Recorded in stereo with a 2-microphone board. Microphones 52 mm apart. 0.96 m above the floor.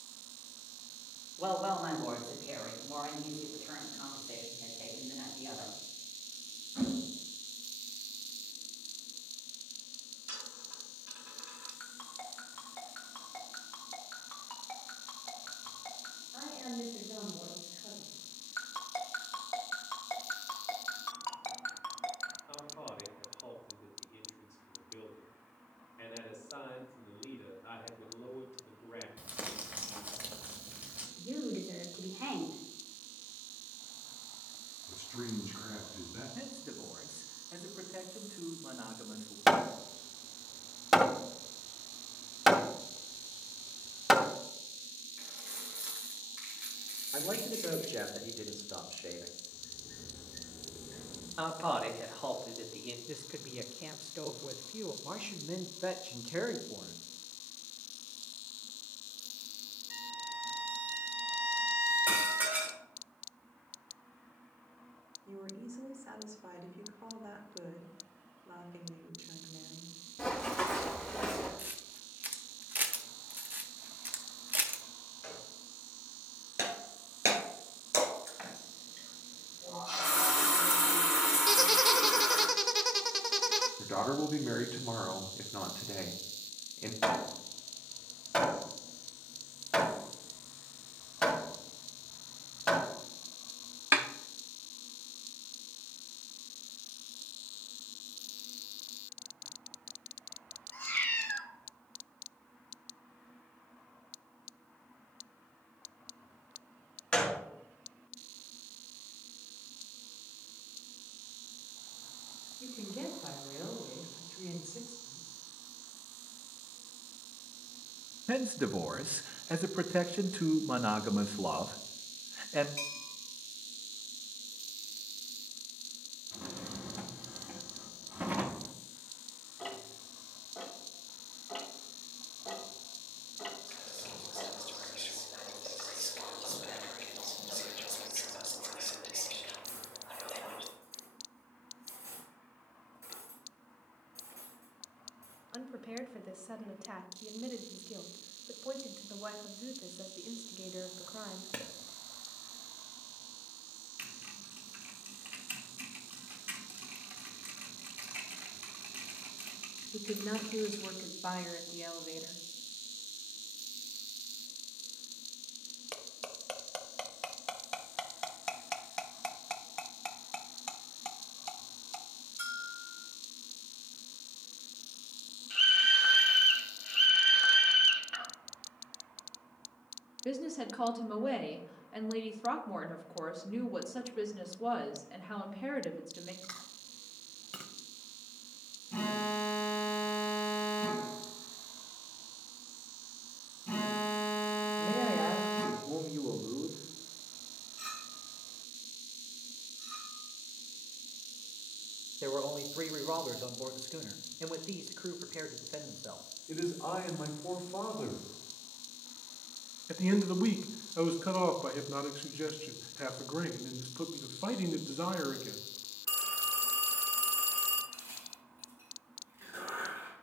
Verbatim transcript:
Well, well, my lord, said Parry, more uneasy the turn the conversation had taken than at the other. I am Mister John Morton's cousin. Our party had halted at the entrance to the building, and at a sign from the leader, I had been lowered to the ground. You deserve to be hanged. What strange craft is that? It's divorce, as a protection to monogamous women. I'd like you to know, Jeff, that he didn't stop shaving. Our party had halted at the inn. This could be a camp stove with fuel. Why should men fetch and carry for it? You were easily satisfied if you call that good, laughingly returned Mary. Your daughter will be married tomorrow, if not today. In You can get by railway for three and sixpence. Hence divorce as a protection to monogamous love, and Unprepared for this sudden attack, he admitted his guilt, but pointed to the wife of Xuthus as the instigator of the crime. He could not do his work as buyer at the elevator. Business had called him away, and Lady Throckmorton, of course, knew what such business was and how imperative its demand. May I ask whom you allude? There were only three revolvers on board the schooner, and with these the crew prepared to defend themselves. It is I and my poor father. At the end of the week, I was cut off by hypnotic suggestion, half a grain, and this put me to fighting the desire again.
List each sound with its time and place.
1.4 s a woman speaking: 20° right (ahead or behind), 3 m; by 5.8 s 45° right (ahead or behind), 6.5 m
6.8 s a whoosh: 45° right (ahead or behind), 3 m
10.3 s a dropped coin: 40° right (ahead or behind), 4 m
11.8 s a ringtone: 40° left (ahead or behind), 1.4 m
16.3 s a woman speaking: 55° right (ahead or behind), 3 m
18.6 s a ringtone: 70° left (ahead or behind), 1.2 m
22.5 s a man speaking: 70° left (ahead or behind), 1.6 m
29.2 s crumpling: 30° right (ahead or behind), 1.3 m
31.2 s a woman speaking: 65° right (ahead or behind), 2 m
34.9 s a man speaking: 75° right (ahead or behind), 4.5 m
36.4 s a man speaking: 40° right (ahead or behind), 1.2 m
39.5 s hammering: 5° right (ahead or behind), 0.7 m
45.2 s keys jangling: 20° right (ahead or behind), 3.5 m
47.1 s a man speaking: 70° right (ahead or behind), 1.2 m
49.5 s a sliding door: 25° left (ahead or behind), 3 m
51.4 s a man speaking: 20° right (ahead or behind), 1.3 m
53.1 s a woman speaking: 10° right (ahead or behind), 0.5 m
55.0 s a man speaking: 20° right (ahead or behind), 0.7 m
59.9 s a violin: 40° right (ahead or behind), 2 m
62.1 s dishes clattering: 35° right (ahead or behind), 3 m
65.3 s a woman speaking: 65° right (ahead or behind), 1.5 m
70.2 s running footsteps: 15° left (ahead or behind), 3 m; by 71.5 s 10° left (ahead or behind), 4 m
71.6 s a camera shutter: 35° right (ahead or behind), 0.8 m
75.2 s a gunshot: 50° left (ahead or behind), 2 m
76.6 s breaking glass: 65° right (ahead or behind), 2.5 m
78.4 s a running tap: 5° right (ahead or behind), 4 m
81.5 s a squeak: centre (ahead or behind), 0.7 m
83.8 s a man speaking: 25° left (ahead or behind), 0.8 m
87.0 s hammering: 15° left (ahead or behind), 2.5 m
93.9 s a snare drum: 45° right (ahead or behind), 0.6 m
100.7 s a cat meowing: 45° left (ahead or behind), 0.9 m
107.1 s a gunshot: 20° left (ahead or behind), 1.5 m
112.6 s a woman speaking: 25° left (ahead or behind), 2.5 m
118.3 s a man speaking: 30° right (ahead or behind), 0.5 m
122.8 s a bell: 60° left (ahead or behind), 1.5 m
126.3 s a drawer: 35° right (ahead or behind), 1.1 m
129.6 s ticking: 10° left (ahead or behind), 1.7 m
133.7 s whispering: 20° left (ahead or behind), 4 m
139.6 s cutlery clinking: 85° right, 4 m
145.5 s a woman speaking: 15° right (ahead or behind), 0.7 m
151.5 s a clap: 30° left (ahead or behind), 0.9 m
154.0 s typing on a keyboard: 35° right (ahead or behind), 1.1 m
159.9 s a woman speaking: 20° left (ahead or behind), 0.9 m
165.9 s cutlery clinking: 15° left (ahead or behind), 0.6 m
172.4 s a bell: 45° right (ahead or behind), 0.8 m
175.5 s a scream: 5° left (ahead or behind), 2 m
180.2 s a woman speaking: centre (ahead or behind), 1.3 m
186.4 s chewing: 20° left (ahead or behind), 0.8 m
188.9 s an alarm: 35° left (ahead or behind), 1.2 m
194.8 s a man speaking: 30° right (ahead or behind), 1.2 m
197.8 s a clink: centre (ahead or behind), 3.5 m
202.2 s a man speaking: 65° right (ahead or behind), 0.7 m
206.5 s a man speaking: 70° left (ahead or behind), 1.5 m
209.9 s a man speaking: 30° right (ahead or behind), 0.8 m
216.1 s a phone ringing: 75° left (ahead or behind), 1.4 m
217.9 s a crack: 55° right (ahead or behind), 4 m